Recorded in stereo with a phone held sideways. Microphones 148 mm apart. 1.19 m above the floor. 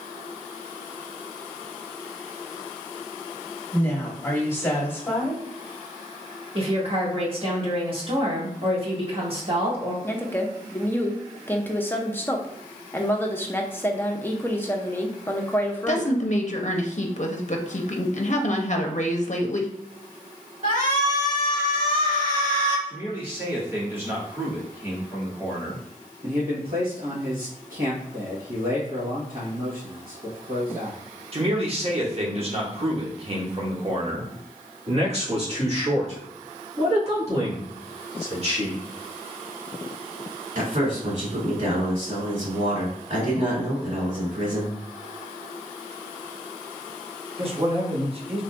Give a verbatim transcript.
Now, are you satisfied? If your car breaks down during a storm, or if you become stalled, or... Netteke, the mule, came to a sudden stop, and Mother de Smet sat down equally suddenly on a coil of rope. Doesn't the Major earn a heap with his bookkeeping, and haven't I had a raise lately? To merely say a thing does not prove it, came from the coroner. When he had been placed on his camp bed, he lay for a long time motionless, with closed eyes. To merely say a thing does not prove it, came from the coroner. The next was too short. What a dumpling, said she. At first, when she put me down on the stone in some water, I did not know that I was in prison. Just what happened?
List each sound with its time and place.
3.7 s a woman speaking: 20° left (ahead or behind), 1.1 m
6.5 s a woman speaking: 40° right (ahead or behind), 1.4 m
10.0 s a woman speaking: 15° left (ahead or behind), 0.6 m
15.9 s a woman speaking: 55° left (ahead or behind), 0.6 m
20.6 s a shout: 55° right (ahead or behind), 1.9 m
22.9 s a man speaking: 15° right (ahead or behind), 1.8 m
26.2 s a man speaking: 65° right (ahead or behind), 1.1 m
31.3 s a man speaking: 40° right (ahead or behind), 1.0 m
34.9 s a man speaking: 45° right (ahead or behind), 1.7 m
40.5 s a man speaking: 55° right (ahead or behind), 2.5 m
47.4 s a man speaking: 40° right (ahead or behind), 1.1 m